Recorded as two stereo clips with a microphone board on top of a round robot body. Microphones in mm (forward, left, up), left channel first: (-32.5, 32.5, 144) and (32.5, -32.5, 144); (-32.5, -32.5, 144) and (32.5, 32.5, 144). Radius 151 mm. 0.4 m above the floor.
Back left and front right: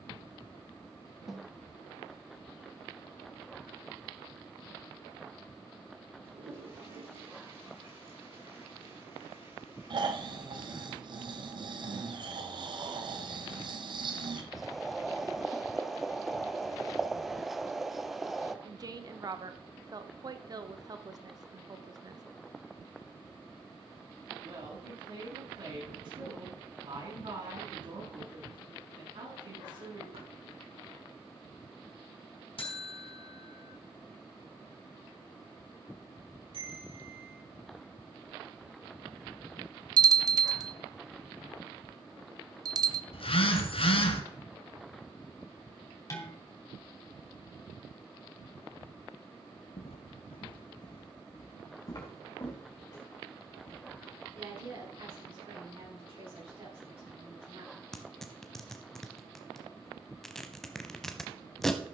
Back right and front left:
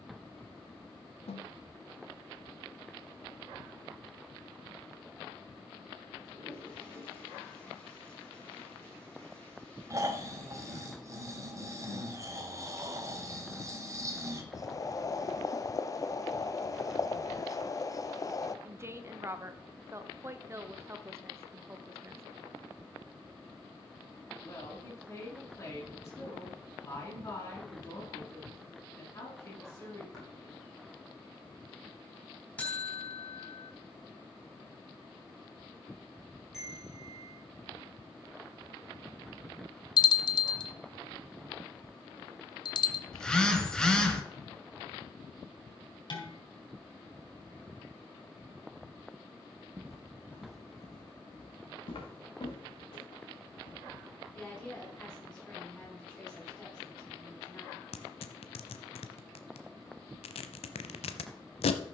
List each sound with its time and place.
1.3 s a snare drum: 135° right, 1.4 m
6.2 s a toilet flushing: 65° right, 7 m
9.9 s snoring: 10° right, 1.5 m
14.5 s boiling: 130° right, 0.9 m
18.6 s a woman speaking: 10° right, 1.3 m
24.4 s a woman speaking: 70° right, 6 m
30.1 s tapping: 50° right, 6.5 m
32.6 s a buzzer: 150° left, 3.5 m
36.5 s a bell: 40° right, 7.5 m
40.0 s a bell: 95° right, 0.6 m
43.1 s a phone buzzing: 145° left, 1.5 m
46.1 s dishes clattering: 170° right, 3 m
49.8 s footsteps: 110° left, 0.7 m; by 53.8 s 165° right, 4 m
54.3 s a woman speaking: 55° right, 6 m
57.9 s tearing paper: 140° right, 0.7 m